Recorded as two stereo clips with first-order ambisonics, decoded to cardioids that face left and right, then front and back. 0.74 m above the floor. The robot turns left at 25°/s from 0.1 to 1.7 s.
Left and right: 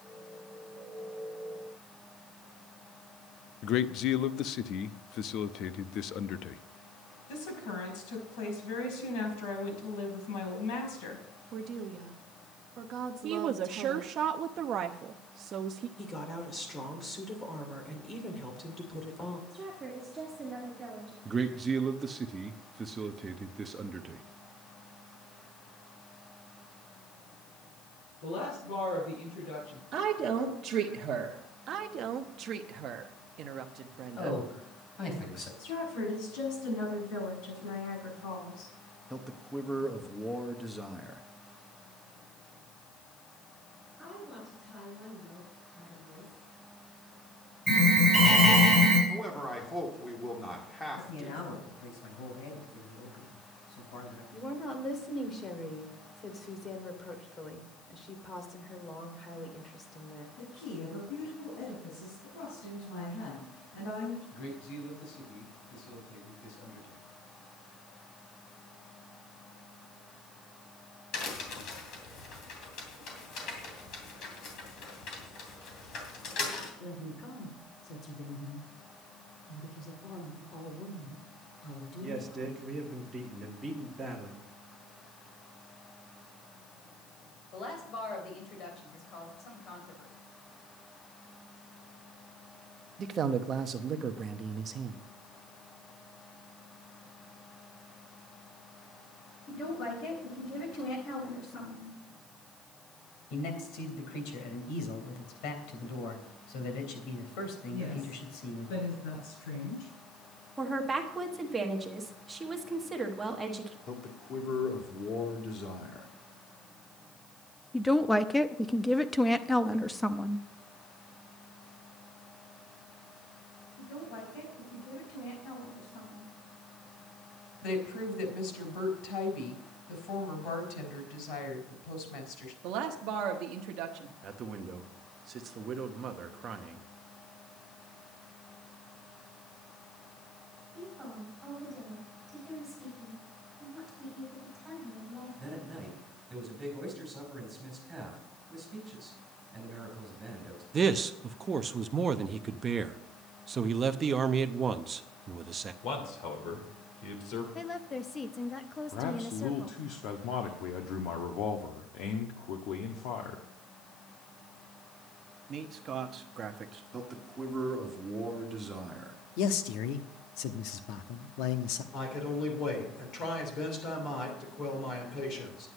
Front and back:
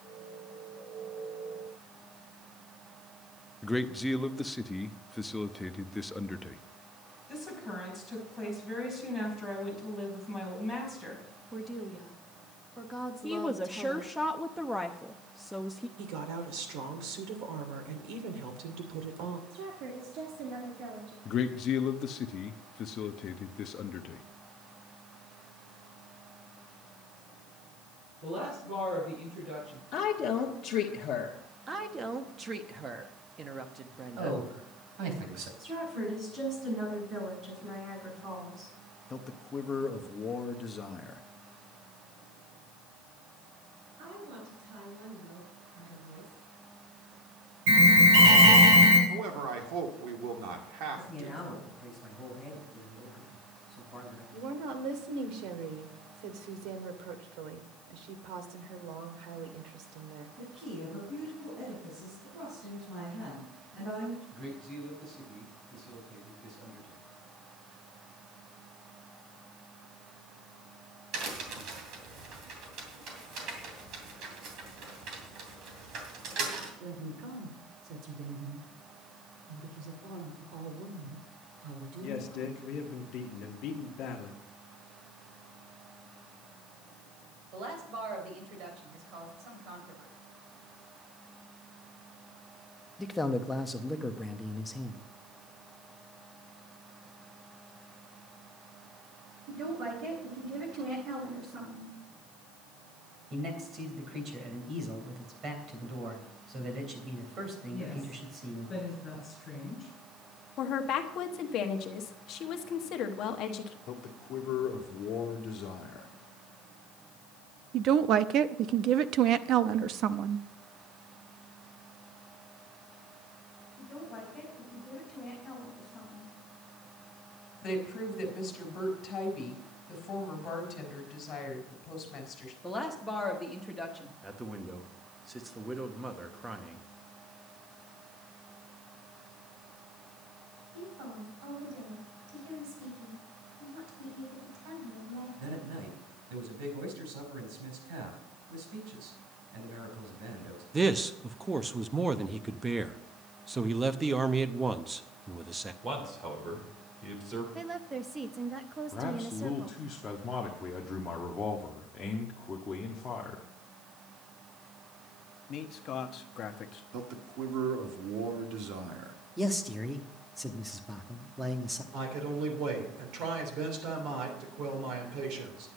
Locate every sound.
3.6 s a man speaking: 85° left, 0.6 m
7.3 s a woman speaking: 95° left, 4.5 m
11.5 s a woman speaking: 105° right, 1.1 m
13.2 s a woman speaking: 90° right, 0.5 m
16.0 s a woman speaking: 160° left, 2.5 m
19.5 s a woman speaking: 165° right, 2 m
21.2 s a man speaking: 25° right, 0.6 m
28.2 s a woman speaking: 125° left, 7 m
29.9 s a woman speaking: 40° right, 1.2 m
31.7 s a woman speaking: 120° right, 0.8 m
34.2 s a man speaking: 150° left, 3.5 m
35.6 s a woman speaking: 110° left, 7 m
39.1 s a man speaking: 5° left, 1.0 m
44.0 s a woman speaking: 175° left, 7 m
47.7 s an alarm: 175° left, 8 m
49.1 s a man speaking: 170° left, 2 m
51.0 s a man speaking: 95° left, 5.5 m
54.3 s a woman speaking: 155° left, 2 m
60.4 s a woman speaking: 115° left, 5.5 m
64.3 s a man speaking: 115° left, 5 m
71.1 s a crack: 135° left, 2.5 m
76.8 s a woman speaking: 145° left, 2 m
82.0 s a man speaking: 10° right, 1.9 m
87.5 s a woman speaking: 140° left, 4 m
93.0 s a man speaking: 75° right, 0.8 m
99.5 s a woman speaking: 130° left, 8 m
103.3 s a man speaking: 115° left, 3 m
107.7 s a woman speaking: 70° left, 6.5 m
110.6 s a woman speaking: 15° right, 1.3 m
113.9 s a man speaking: 40° left, 2.0 m
117.7 s a woman speaking: 170° left, 0.5 m
123.8 s a woman speaking: 65° left, 4.5 m
127.6 s a woman speaking: 60° left, 3.5 m
132.6 s a woman speaking: 85° right, 1.1 m
134.2 s a man speaking: 110° right, 1.0 m
140.7 s a woman speaking: 175° right, 4.5 m
145.4 s a man speaking: 170° right, 4 m
150.7 s a man speaking: 120° right, 0.5 m
155.8 s a man speaking: 115° left, 3 m
157.6 s a woman speaking: 130° left, 0.7 m
158.9 s a man speaking: 70° left, 1.1 m
165.5 s a man speaking: 40° right, 0.9 m
166.9 s a man speaking: 165° right, 1.9 m
169.4 s a man speaking: 95° left, 0.9 m
171.9 s a man speaking: 145° left, 3 m